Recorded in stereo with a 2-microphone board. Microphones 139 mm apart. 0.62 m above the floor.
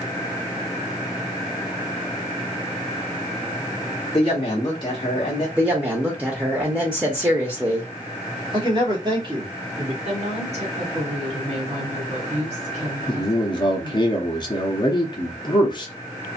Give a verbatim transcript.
The young man looked at her, and then the young man looked at her, and then said seriously, "I can never thank you." The non-technical reader may wonder what use can. The U N volcano is now ready to burst.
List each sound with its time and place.
4.1 s a woman speaking: 30° left (ahead or behind), 1.1 m
5.6 s a woman speaking: 10° right (ahead or behind), 0.8 m
8.5 s a man speaking: 35° right (ahead or behind), 1.4 m
10.0 s a woman speaking: 50° right (ahead or behind), 1.9 m
13.1 s a man speaking: 30° left (ahead or behind), 0.6 m